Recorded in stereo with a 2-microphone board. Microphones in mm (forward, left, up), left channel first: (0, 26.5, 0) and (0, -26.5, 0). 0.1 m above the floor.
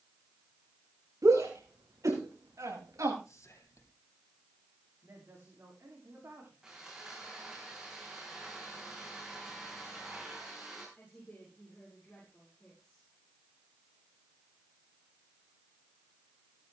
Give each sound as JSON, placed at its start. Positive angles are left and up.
{"t": 1.2, "sound": "a shout", "side_deg": -80, "distance_m": 6.5}
{"t": 3.2, "sound": "whispering", "side_deg": 65, "distance_m": 4.0}
{"t": 5.0, "sound": "a man speaking", "side_deg": -50, "distance_m": 8.5}
{"t": 6.6, "sound": "sawing", "side_deg": -10, "distance_m": 5.5}
{"t": 11.0, "sound": "a woman speaking", "side_deg": 10, "distance_m": 8.0}